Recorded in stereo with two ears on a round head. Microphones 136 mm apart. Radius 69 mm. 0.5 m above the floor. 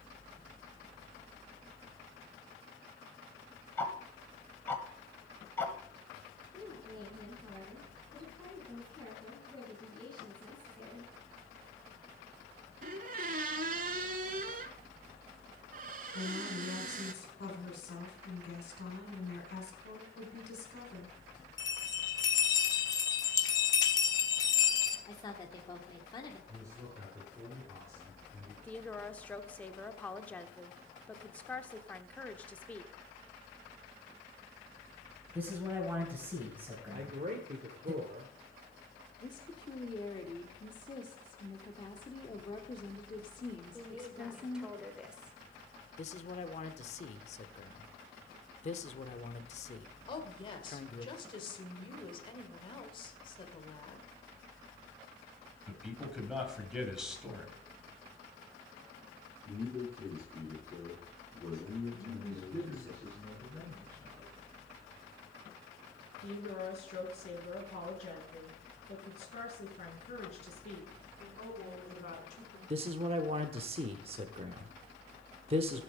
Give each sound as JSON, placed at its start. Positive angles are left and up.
{"t": 3.8, "sound": "ticking", "side_deg": 15, "distance_m": 1.5}
{"t": 6.5, "sound": "a woman speaking", "side_deg": 10, "distance_m": 4.5}
{"t": 12.8, "sound": "a squeak", "side_deg": -60, "distance_m": 1.0}
{"t": 16.1, "sound": "a woman speaking", "side_deg": 80, "distance_m": 4.0}
{"t": 21.6, "sound": "a bell", "side_deg": 25, "distance_m": 1.2}
{"t": 25.1, "sound": "a woman speaking", "side_deg": 30, "distance_m": 1.3}
{"t": 26.5, "sound": "a man speaking", "side_deg": -15, "distance_m": 5.0}
{"t": 28.6, "sound": "a woman speaking", "side_deg": 10, "distance_m": 0.9}
{"t": 35.4, "sound": "a man speaking", "side_deg": -10, "distance_m": 3.0}
{"t": 36.9, "sound": "a man speaking", "side_deg": -50, "distance_m": 1.3}
{"t": 39.2, "sound": "a woman speaking", "side_deg": 30, "distance_m": 1.0}
{"t": 43.7, "sound": "a woman speaking", "side_deg": -5, "distance_m": 1.8}
{"t": 46.0, "sound": "a man speaking", "side_deg": 45, "distance_m": 1.0}
{"t": 50.1, "sound": "a woman speaking", "side_deg": 35, "distance_m": 2.0}
{"t": 55.7, "sound": "a man speaking", "side_deg": -5, "distance_m": 3.0}
{"t": 59.5, "sound": "a man speaking", "side_deg": 25, "distance_m": 9.0}
{"t": 61.9, "sound": "a man speaking", "side_deg": 10, "distance_m": 6.0}
{"t": 66.2, "sound": "a woman speaking", "side_deg": 45, "distance_m": 6.0}
{"t": 71.2, "sound": "a woman speaking", "side_deg": 60, "distance_m": 5.5}
{"t": 72.7, "sound": "a man speaking", "side_deg": -40, "distance_m": 0.9}